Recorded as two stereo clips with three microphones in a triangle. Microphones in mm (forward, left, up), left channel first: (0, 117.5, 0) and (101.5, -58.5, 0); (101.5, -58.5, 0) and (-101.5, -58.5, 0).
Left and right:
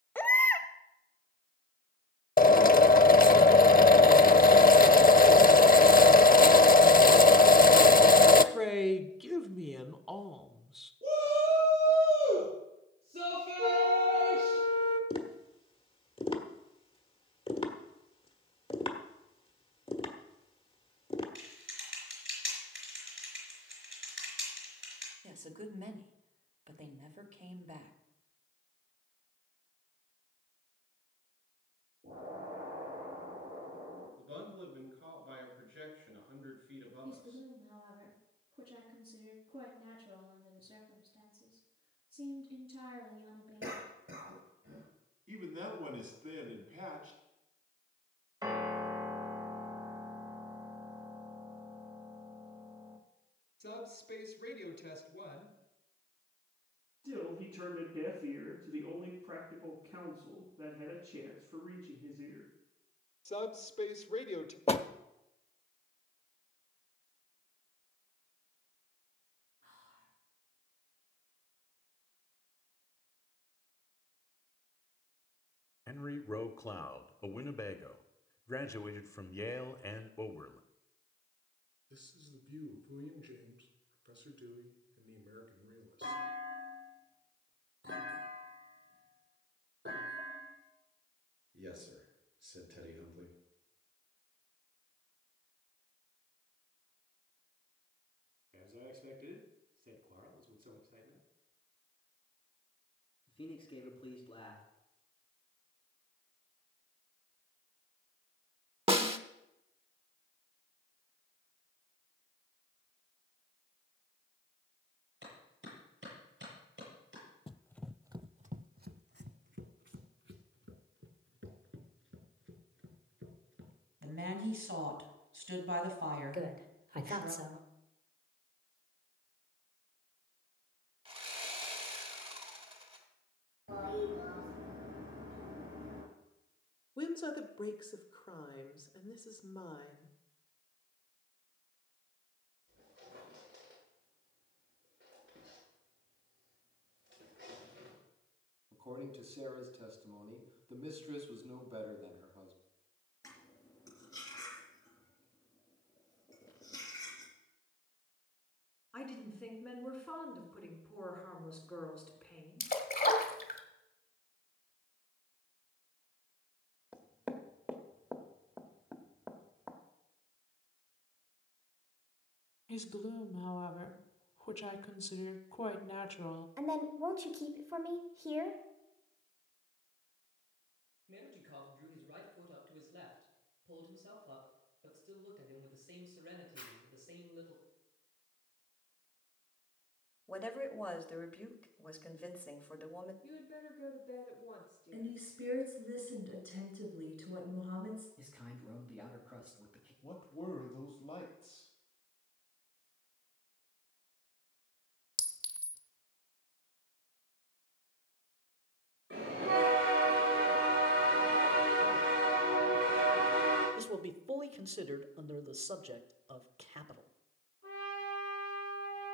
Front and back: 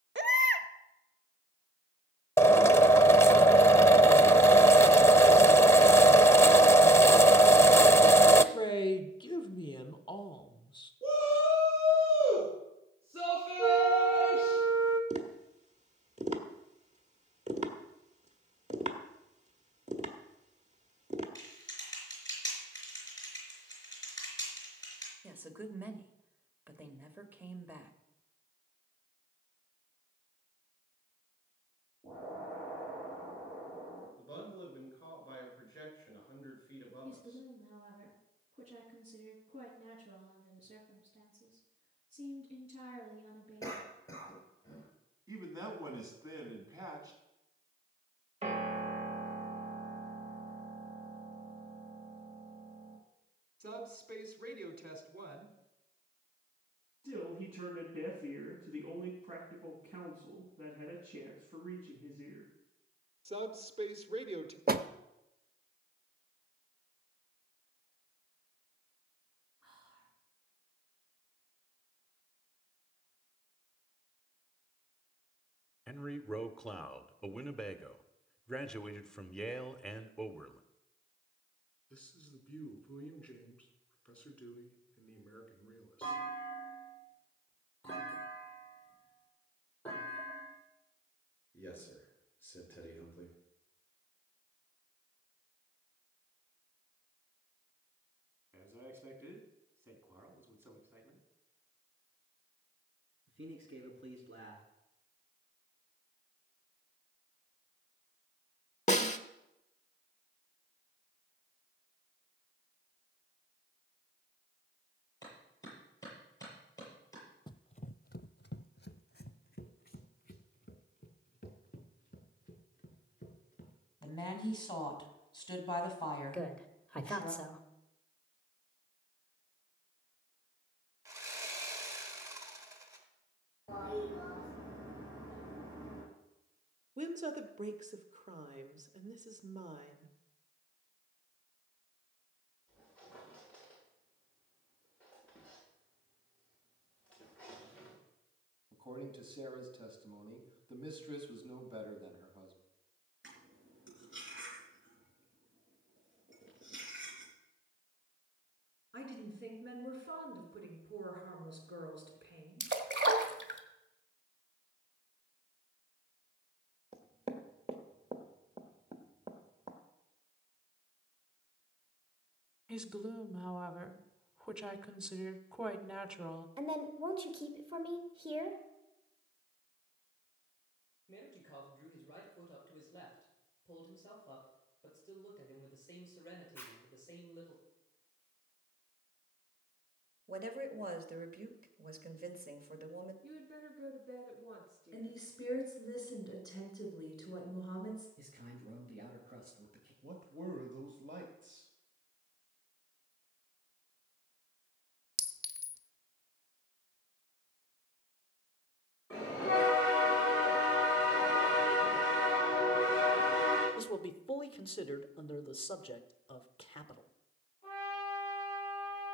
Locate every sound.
0.1 s a baby crying: 160° right, 0.9 m
2.4 s a drill: 75° left, 0.5 m
8.5 s a man speaking: 25° left, 1.0 m
11.0 s a shout: 100° right, 5 m
13.6 s a flute: 115° left, 1.5 m
15.1 s tapping: 160° left, 1.3 m
21.4 s typing on a keyboard: 70° right, 4.5 m
25.2 s a woman speaking: 100° right, 1.5 m
32.0 s an explosion: 90° right, 8 m
34.2 s a man speaking: 70° right, 6.5 m
37.0 s a woman speaking: 120° right, 4 m
43.6 s a cough: 75° right, 6.5 m
45.3 s a man speaking: 105° right, 4.5 m
48.4 s a piano: 125° right, 2 m
53.6 s a woman speaking: 145° left, 2.5 m
57.0 s a man speaking: 120° right, 3.5 m
63.2 s a woman speaking: 145° left, 1.2 m
64.7 s a door slam: 165° left, 0.6 m
69.6 s whispering: 95° right, 5.5 m
75.9 s a man speaking: 80° left, 0.8 m
81.9 s a man speaking: 85° right, 3.5 m
86.0 s a clunk: 80° right, 10 m
91.5 s a man speaking: 80° right, 6.5 m
98.5 s a man speaking: 100° right, 4 m
103.3 s a man speaking: 175° right, 4.5 m
108.9 s a snare drum: 20° right, 0.9 m
115.2 s a clap: 75° right, 8.5 m
117.5 s running footsteps: 65° left, 0.6 m; by 123.7 s 55° right, 4.5 m
124.0 s a woman speaking: 65° right, 3 m
126.3 s a woman speaking: 85° right, 1.6 m
131.1 s sawing: 110° right, 1.9 m
133.7 s a toilet flushing: 70° right, 7.5 m
137.0 s a woman speaking: 170° left, 1.1 m
142.7 s a squeak: 85° right, 7.5 m
148.7 s a man speaking: 115° right, 3 m
153.2 s cutlery clinking: 165° right, 4 m
158.9 s a woman speaking: 155° right, 5 m
162.6 s a splash: 155° left, 1.6 m
166.9 s knocking: 140° right, 1.3 m
172.7 s a woman speaking: 95° left, 1.1 m
176.6 s a woman speaking: 125° right, 1.7 m
181.1 s a man speaking: 75° right, 8 m
186.6 s a zipper: 80° right, 3.5 m
190.3 s a woman speaking: 160° right, 2 m
193.2 s a woman speaking: 165° left, 3.5 m
194.9 s a woman speaking: 70° right, 4.5 m
198.2 s a man speaking: 140° right, 3 m
200.0 s a man speaking: 175° left, 1.6 m
205.2 s a clink: straight behind, 0.7 m
209.1 s a bell: 75° right, 9 m
213.8 s a man speaking: 35° right, 1.0 m
217.6 s a trumpet: 60° right, 9.5 m